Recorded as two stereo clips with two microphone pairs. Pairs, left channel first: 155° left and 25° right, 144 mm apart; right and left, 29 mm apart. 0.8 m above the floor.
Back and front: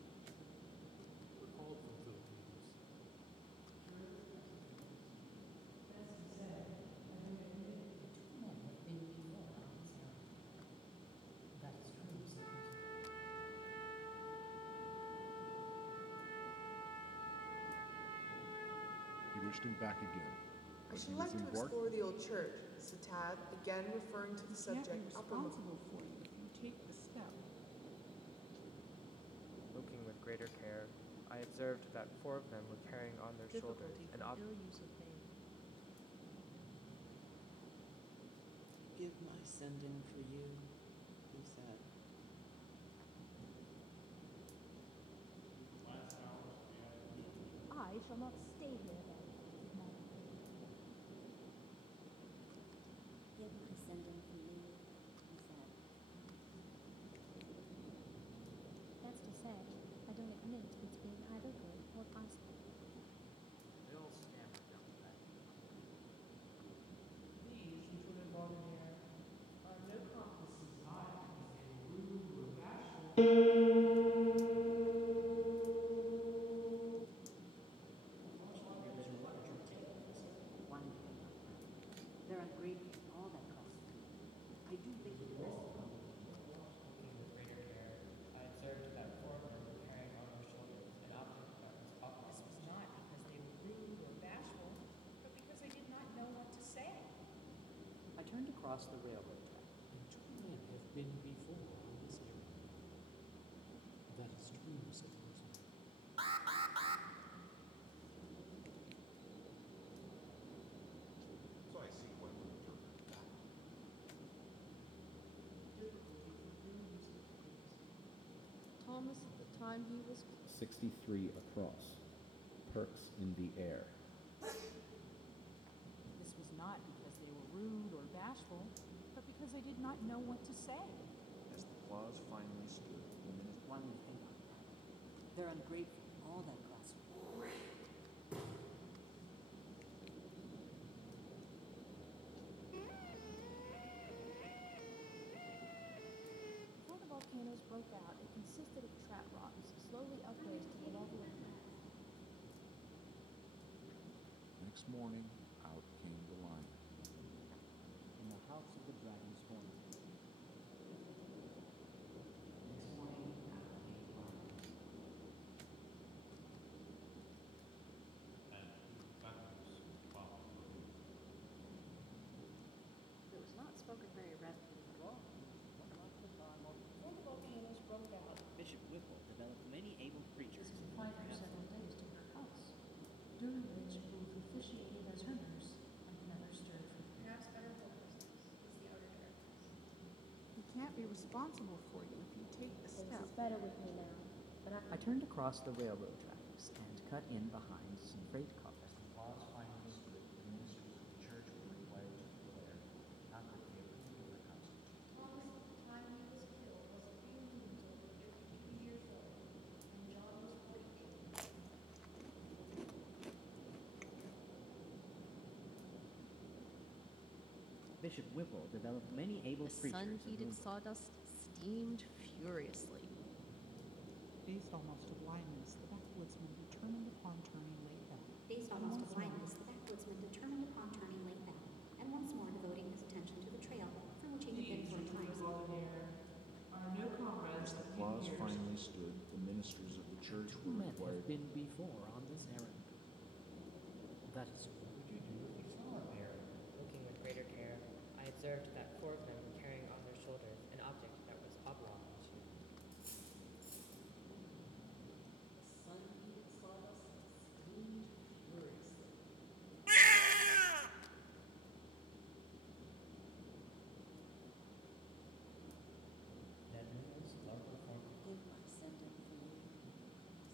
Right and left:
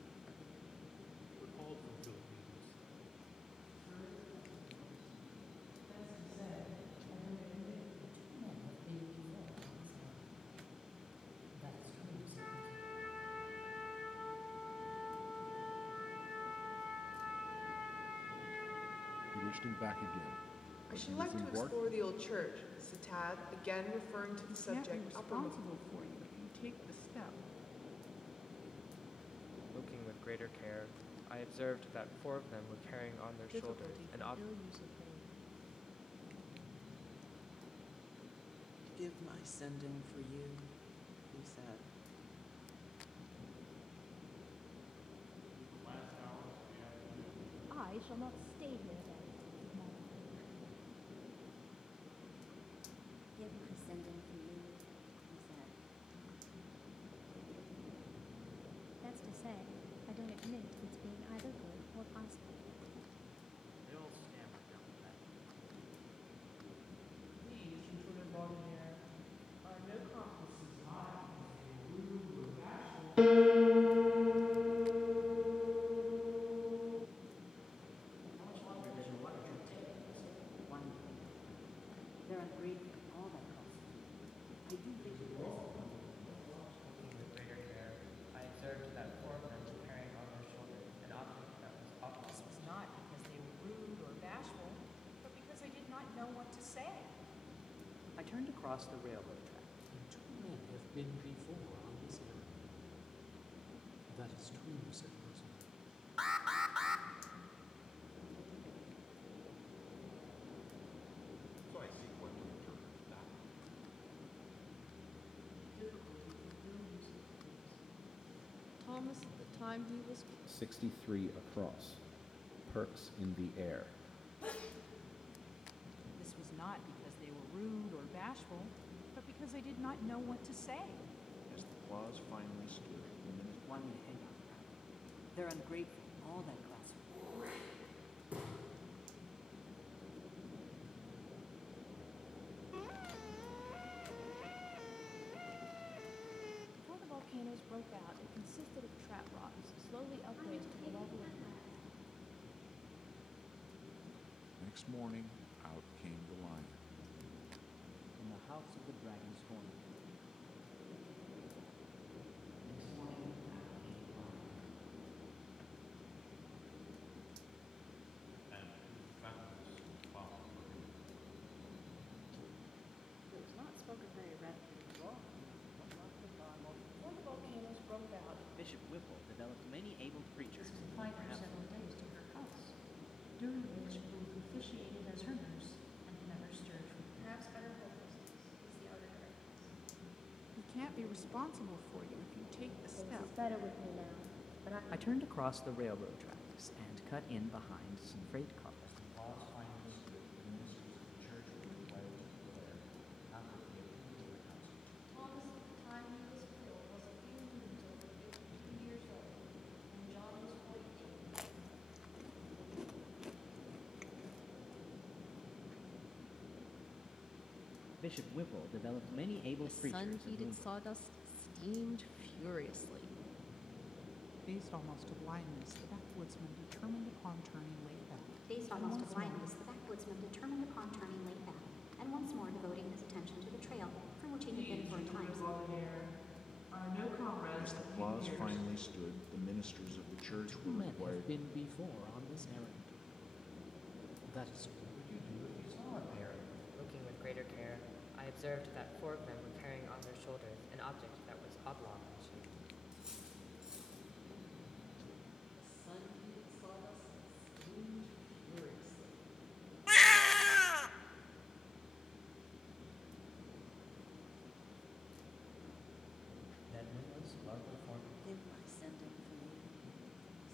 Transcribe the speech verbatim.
Called from Philippines. That's true. He wished him back again. I should like to explore the old church, said Tad, again referring to the subject uppermost. Responsible for you if you take the step. Looking with greater care, I observed that four of them were carrying on their shoulders an ob- ill use of pain. Give my sending for you, he said. I shall not stay here then. Give my sending for you, he said. That's to say, I don't admit it's being either good or possible. They all stammered down the back. These, including Baudelaire, are no complices not because they were rude or bashful. One thing. They're ungrateful, all that costs. I do think the rest of them. Looking with greater care, I observed that four of them were carrying on their shoulders an object that was opposite. This was not because they were rude or bashful, but because they did not know what to say. I turned across the railroad track. Two men have been before on this errand. That is true, said Rosamond. So I see one to interpret that. Thomas, at the time he was sixty-three across, perks in the air. This was not because they were rude or bashful, but because they did not know what to say. As the claws finally stood, the minute one would hang on. They're ungrateful, all that class. Before the volcanoes broke out, it consisted of trap rocks, slowly upraised to the level of the land. Next morning, out came the lion. In the house of the dragon's horn. Next morning, out came the lion. And fatness followed. It was not spoken very rapidly at all. When the volcanoes broke out, Bishop Whipple developed many able preachers to fight her several days to her house, during which Booth officiated as her nurse and never stirred from perhaps better hopelessness is the other heretics. He can't be responsible for you if you take the step. This is better with me now, but I... I turned across the railroad tracks and cut in behind some freight cars. The laws finally stood, the ministers of the church were required to declare not to give to the council. Thomas, at the time he was killed, was a few years old, fifty-two years old, and John was fourteen. Bishop Whipple developed many able the preachers. The sun-heated sawdust steamed furiously. Dazed almost to blindness, the backwoodsman determined upon turning late back. Dazed almost to blindness, the backwoodsman determined upon turning late back, and once more devoting his attention to the trail from which he had been for times. No comrades. As the claws finally stood, the ministers of the church were required. Two men have been before on this errand. That is what would you do if you saw a bear? Looking with greater care, I observed that four of them were carrying on their shoulders an object that was oblong in shape. The sun-heated sawdust steamed furiously. That was Barbara Ford. Did my sending for you.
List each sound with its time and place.
1.4 s a man speaking: 80° right, 2.5 m
3.7 s a man speaking: 10° right, 10 m
5.9 s a woman speaking: 30° right, 7 m
8.0 s a man speaking: 75° left, 5 m
12.4 s a trumpet: 105° left, 8 m
19.3 s a man speaking: 75° left, 0.7 m
20.9 s a woman speaking: 140° right, 2.5 m
24.5 s a woman speaking: 65° right, 1.0 m
29.7 s a man speaking: 140° right, 0.8 m
33.4 s a woman speaking: 55° left, 1.2 m
38.8 s a woman speaking: 5° left, 1.6 m
45.5 s a man speaking: 120° left, 7 m
47.7 s a woman speaking: 90° left, 0.6 m
53.2 s a woman speaking: 25° left, 1.2 m
59.0 s a woman speaking: 30° left, 0.7 m
63.9 s a man speaking: 90° left, 2 m
67.4 s a woman speaking: 170° right, 3 m
70.4 s a woman speaking: 65° left, 8.5 m
73.2 s a piano: 140° left, 0.6 m
78.4 s a man speaking: 55° right, 8.5 m
80.7 s a man speaking: 110° right, 1.7 m
85.0 s a man speaking: 45° right, 9 m
86.9 s a man speaking: 120° left, 5.5 m
92.3 s a woman speaking: 165° left, 3 m
98.2 s a man speaking: 25° left, 1.4 m
99.9 s a man speaking: 160° left, 2.5 m
106.2 s an alarm: 25° left, 1.5 m
111.7 s a man speaking: 80° right, 2.5 m
115.7 s a woman speaking: 60° right, 6 m
118.8 s a woman speaking: 160° left, 1.1 m
120.5 s a man speaking: 155° left, 0.6 m
124.4 s a sneeze: 90° right, 1.6 m
126.2 s a woman speaking: 150° right, 0.8 m
131.5 s a man speaking: 90° right, 1.4 m
133.7 s a man speaking: 75° right, 1.3 m
137.1 s throat clearing: 55° left, 10 m
142.7 s a squeak: 160° left, 1.0 m
146.8 s a woman speaking: 30° left, 1.3 m
150.4 s a woman speaking: 145° left, 8 m
154.6 s a man speaking: 15° right, 0.8 m
158.2 s a man speaking: 15° left, 1.0 m
162.7 s a man speaking: 45° left, 8 m
168.5 s a man speaking: 65° right, 5.5 m
173.3 s a woman speaking: 70° left, 2 m
174.7 s a man speaking: 100° left, 1.3 m
176.9 s a woman speaking: 115° left, 3 m
178.6 s a man speaking: 45° right, 1.0 m
180.6 s a woman speaking: 150° right, 4.5 m
187.1 s a woman speaking: 25° right, 4.5 m
190.6 s a woman speaking: 140° left, 0.9 m
193.0 s a woman speaking: 105° left, 1.2 m
194.9 s a man speaking: 20° right, 0.8 m
198.8 s a man speaking: 105° right, 5.5 m
205.1 s a woman speaking: 20° right, 7 m
211.3 s chewing: 55° left, 0.7 m
218.0 s a man speaking: 135° right, 0.8 m
219.6 s a woman speaking: 125° right, 0.6 m
224.5 s a woman speaking: 10° right, 0.7 m
228.5 s a woman speaking: 35° right, 2.5 m
234.4 s a woman speaking: 65° right, 8.5 m
237.6 s a man speaking: 50° right, 1.4 m
240.3 s a man speaking: 130° right, 1.4 m
244.8 s a man speaking: 40° right, 5 m
246.8 s a man speaking: straight ahead, 2.0 m
252.9 s cutlery clinking: 150° left, 6 m
255.6 s a woman speaking: 160° right, 4 m
259.9 s a baby crying: 10° right, 0.7 m
266.7 s a man speaking: 170° left, 4 m
268.1 s a woman speaking: 155° right, 2 m